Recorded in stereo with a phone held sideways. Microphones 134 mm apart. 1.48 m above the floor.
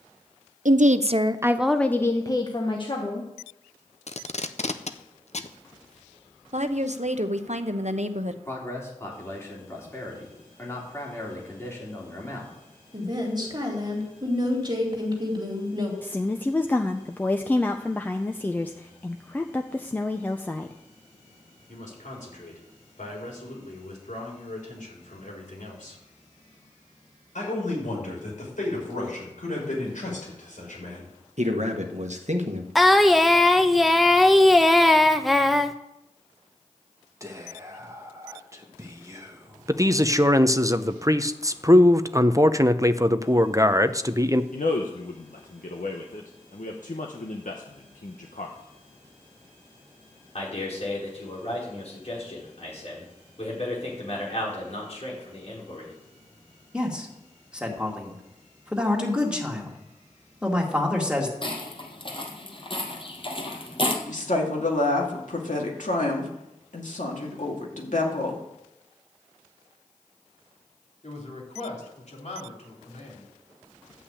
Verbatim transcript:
Indeed, sir, I've already been paid for my trouble. Five years later, we find them in the neighborhood. Progress, population, prosperity are not primarily conditioned on their amount. And then Skyland, with no J. Pinkly Bloom, no. As soon as he was gone, the boys came out from behind the cedars and crept up the snowy hillside. You must concentrate by resolutely withdrawing your attention from everything else. I only wonder that the fate of Russia could have been entrusted to such a man. Peter Rabbit was thinking of... Oh, yeah, yeah, yeah. Dare to be you. But these assurances of the priests proved, unfortunately for the poor guards, to be in... He knows we wouldn't let him get away with it, and we have too much of an investment in King Jakarta. I dare say that you are right in your suggestion, I said. We had better think the matter out and not shrink from the inquiry. Yes, said Pauline, for thou art a good child. Well, my father says... He stifled a laugh of prophetic triumph and sauntered over to Beppo. It was a request which amounted to a command.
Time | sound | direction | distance
0.7 | a woman speaking | 75° right (ahead or behind) | 0.7 m
4.1 | tape being pulled | 55° left (ahead or behind) | 0.6 m
6.5 | a woman speaking | 60° right (ahead or behind) | 0.8 m
8.4 | a man speaking | 20° left (ahead or behind) | 3.5 m
12.9 | a woman speaking | 35° right (ahead or behind) | 3 m
16.0 | a woman speaking | 15° left (ahead or behind) | 0.6 m
21.7 | a man speaking | 75° left (ahead or behind) | 3.5 m
27.4 | a man speaking | 75° left (ahead or behind) | 5.5 m
31.4 | a man speaking | 60° right (ahead or behind) | 1.4 m
32.8 | singing | centre (ahead or behind) | 0.6 m
37.2 | whispering | 25° right (ahead or behind) | 1.7 m
39.7 | a man speaking | 25° right (ahead or behind) | 0.6 m
44.5 | a man speaking | 80° left | 1.0 m
50.4 | a man speaking | 50° left (ahead or behind) | 4.5 m
56.7 | a man speaking | 5° right (ahead or behind) | 2 m
61.4 | footsteps | 40° left (ahead or behind) | 3 m
64.1 | a woman speaking | 70° left (ahead or behind) | 2.5 m
71.0 | a man speaking | 60° left (ahead or behind) | 3 m